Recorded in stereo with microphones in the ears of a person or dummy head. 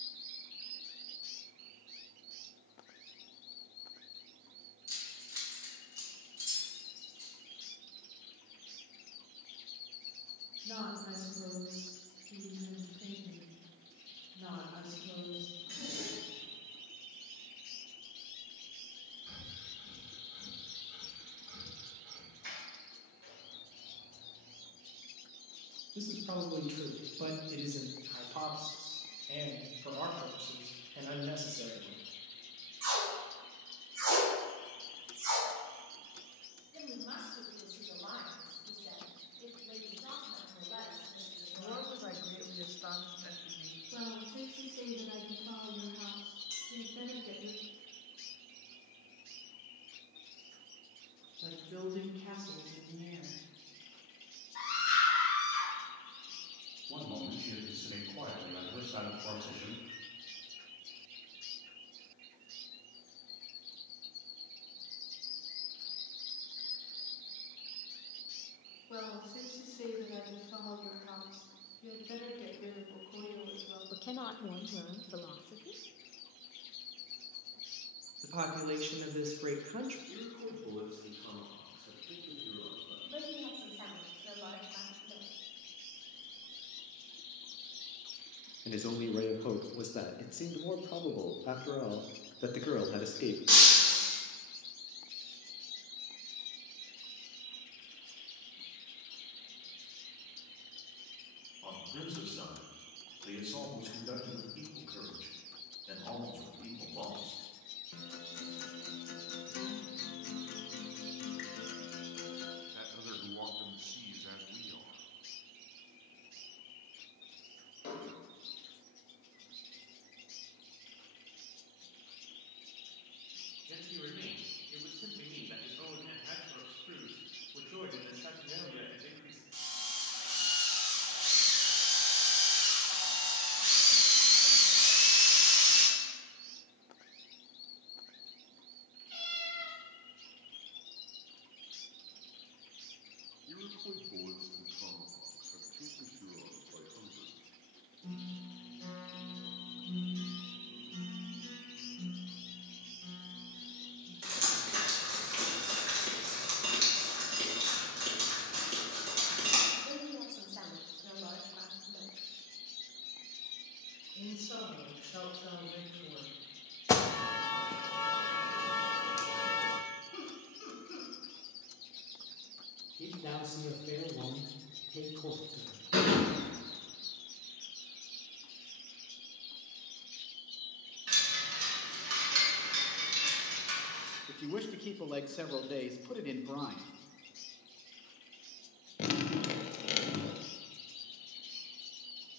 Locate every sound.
4.9 s keys jangling: 20° right (ahead or behind), 1.7 m
10.6 s a woman speaking: 20° right (ahead or behind), 2 m
15.6 s a zipper: 55° right (ahead or behind), 1.4 m
19.3 s breathing: 20° right (ahead or behind), 1.9 m
22.4 s a sliding door: 60° right (ahead or behind), 3 m
25.9 s a man speaking: 40° right (ahead or behind), 0.8 m
32.8 s tape being pulled: 80° right, 1.3 m
36.7 s a woman speaking: 30° right (ahead or behind), 2 m
41.6 s a woman speaking: 65° left (ahead or behind), 0.9 m
43.9 s a woman speaking: 50° right (ahead or behind), 0.9 m
46.5 s a clink: 60° right (ahead or behind), 1.3 m
51.4 s a woman speaking: 60° right (ahead or behind), 1.4 m
54.5 s a scream: 50° left (ahead or behind), 1.5 m
56.9 s a man speaking: 30° right (ahead or behind), 1.5 m
59.9 s a flute: 35° left (ahead or behind), 0.6 m
68.9 s a woman speaking: 50° left (ahead or behind), 1.9 m
73.9 s a woman speaking: 20° left (ahead or behind), 0.5 m
78.2 s a woman speaking: 40° right (ahead or behind), 0.6 m
80.1 s a man speaking: 65° right (ahead or behind), 1.2 m
83.0 s a woman speaking: 25° right (ahead or behind), 1.5 m
88.7 s a man speaking: 40° left (ahead or behind), 0.6 m
93.5 s breaking glass: 25° right (ahead or behind), 2.5 m
101.6 s a man speaking: 5° right (ahead or behind), 2 m
107.9 s a guitar: 55° left (ahead or behind), 0.6 m
112.7 s a man speaking: 85° right, 0.6 m
117.8 s dishes clattering: 50° left (ahead or behind), 1.9 m
123.7 s a man speaking: 35° right (ahead or behind), 1.1 m
129.5 s a drill: 40° right (ahead or behind), 1.2 m
139.1 s a cat meowing: 50° right (ahead or behind), 2.0 m
143.5 s a man speaking: 45° right (ahead or behind), 0.7 m
148.0 s a guitar: 25° right (ahead or behind), 3 m
154.2 s dripping: 55° right (ahead or behind), 1.8 m
159.8 s a woman speaking: 20° right (ahead or behind), 1.1 m
164.2 s a woman speaking: 50° left (ahead or behind), 1.7 m
166.9 s an alarm: 20° left (ahead or behind), 0.5 m
170.1 s laughter: 45° left (ahead or behind), 3 m
173.0 s a man speaking: 15° left (ahead or behind), 0.8 m
175.9 s a thud: 55° right (ahead or behind), 3 m
181.1 s a chime: 75° right (ahead or behind), 1.2 m
184.3 s a man speaking: 5° left (ahead or behind), 0.6 m
189.0 s dripping: 45° left (ahead or behind), 0.6 m